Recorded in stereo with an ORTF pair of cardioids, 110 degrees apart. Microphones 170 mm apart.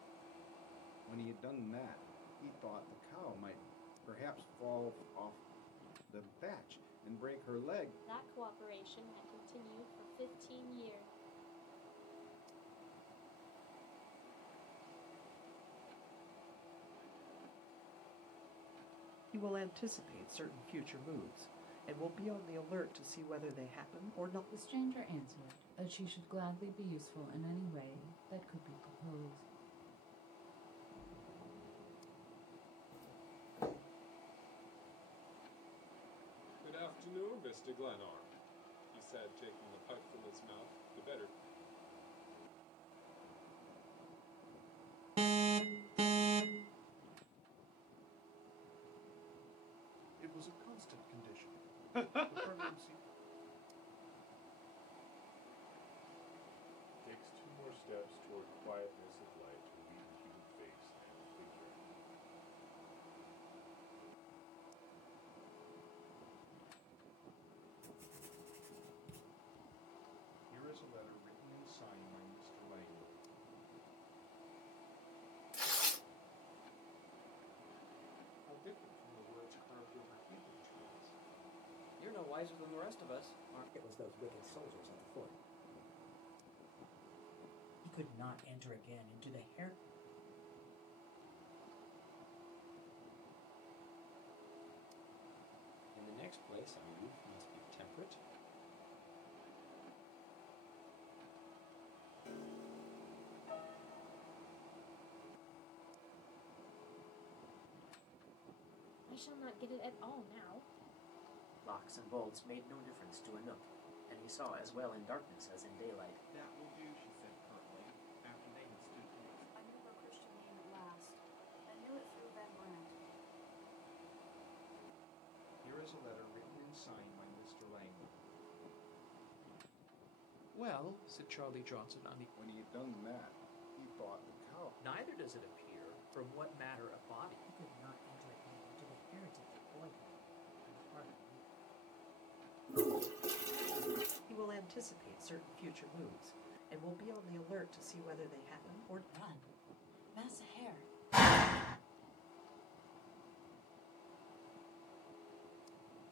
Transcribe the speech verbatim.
When he had done that, he thought the cow might perhaps fall off the thatch and break her leg. That cooperation had continued for fifteen years. He will anticipate certain future moves, and will be on the alert to see whether they happen or not. The stranger answered that she should gladly be useful in any way that could be proposed. Good afternoon, Mister Glenarm, he said, taking the pipe from his mouth, the better. It was a constant condition. The permanency takes two more steps toward quietness of light to read the human face and figure. Here is a letter written and signed by Mister Langley. How different from the words carved over Hebrew trees. You're no wiser than the rest of us, aren't you? It was those wicked soldiers at the fort. He could not enter again into the hair. In the next place, our youth must be temperate. I shall not get it at all now. Locks and bolts made no difference to a Nook, and he saw as well in darkness as in daylight. That will do, she said curtly, after they had stood close. I knew the Christian name at last. I knew it through Van Brandt. Here is a letter written and signed by Mister Langley. Well, said Charlie Johnson on the... When he had done that, he thought the cow... Neither does it appear from what matter a body... He could not enter it into the heritage of boyhood and the heart of youth. He will anticipate certain future moves, and will be on the alert to see whether they happen or run. Massa Hare.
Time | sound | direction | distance
1.1 | a man speaking | 55° left | 0.6 m
8.1 | a woman speaking | 30° left | 0.8 m
19.3 | a man speaking | 10° right | 0.6 m
24.5 | a woman speaking | 30° right | 1.0 m
30.9 | a splash | 15° right | 1.2 m
32.9 | a doorbell | 15° left | 0.7 m
36.6 | a man speaking | 50° left | 1.1 m
45.2 | an alarm | 35° right | 0.9 m
50.2 | a man speaking | 60° right | 0.8 m
51.9 | laughter | straight ahead | 0.9 m
57.0 | a man speaking | 45° left | 1.2 m
67.8 | writing | 15° right | 1.0 m
70.5 | a man speaking | 35° left | 1.6 m
75.5 | tearing paper | 5° left | 1.6 m
78.5 | a man speaking | 15° left | 1.4 m
82.0 | a man speaking | 30° left | 0.9 m
83.7 | a man speaking | 15° left | 1.4 m
87.8 | a man speaking | 35° left | 1.6 m
95.9 | a man speaking | 45° left | 0.9 m
102.2 | a piano | 40° left | 0.8 m
109.1 | a woman speaking | 30° left | 0.8 m
111.7 | a man speaking | 15° left | 1.1 m
116.3 | a woman speaking | 55° left | 1.7 m
119.5 | a woman speaking | 10° left | 1.7 m
125.6 | a man speaking | 30° left | 1.5 m
130.5 | a woman speaking | 55° left | 0.6 m
132.4 | a man speaking | 25° left | 0.9 m
134.8 | a man speaking | 65° left | 0.7 m
137.5 | a man speaking | 20° right | 1.0 m
142.7 | a toilet flushing | 20° right | 0.8 m
144.3 | a man speaking | straight ahead | 1.3 m
149.1 | a woman speaking | 40° left | 1.7 m
151.1 | a door slam | 5° left | 1.8 m